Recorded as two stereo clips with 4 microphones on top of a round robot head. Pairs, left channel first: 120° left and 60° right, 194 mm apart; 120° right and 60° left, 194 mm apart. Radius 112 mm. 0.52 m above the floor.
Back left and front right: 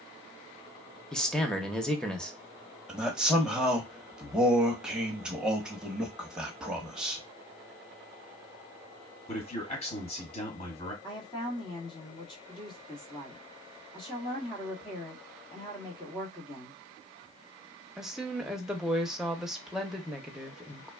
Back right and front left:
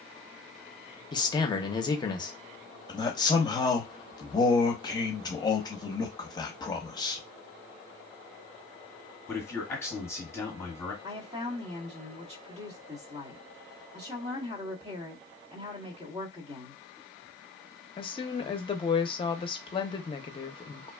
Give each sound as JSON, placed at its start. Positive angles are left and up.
{"t": 1.1, "sound": "a man speaking", "azimuth_deg": -155, "distance_m": 0.7}
{"t": 2.9, "sound": "a man speaking", "azimuth_deg": -135, "distance_m": 1.0}
{"t": 9.3, "sound": "a man speaking", "azimuth_deg": 165, "distance_m": 1.5}
{"t": 11.0, "sound": "a woman speaking", "azimuth_deg": 75, "distance_m": 1.4}
{"t": 18.0, "sound": "a woman speaking", "azimuth_deg": -145, "distance_m": 0.7}